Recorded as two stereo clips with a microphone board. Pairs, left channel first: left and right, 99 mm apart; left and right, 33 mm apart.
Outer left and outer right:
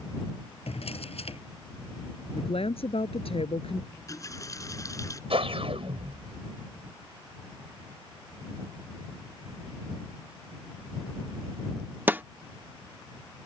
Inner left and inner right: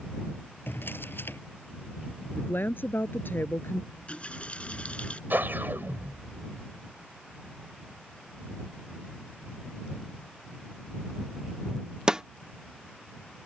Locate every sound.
0.7 s a drawer: 80° left
2.3 s a woman speaking: 70° left (ahead or behind)
3.9 s a running tap: 35° left (ahead or behind)
5.3 s a whoosh: 70° right (ahead or behind)
12.1 s a snare drum: 20° right (ahead or behind)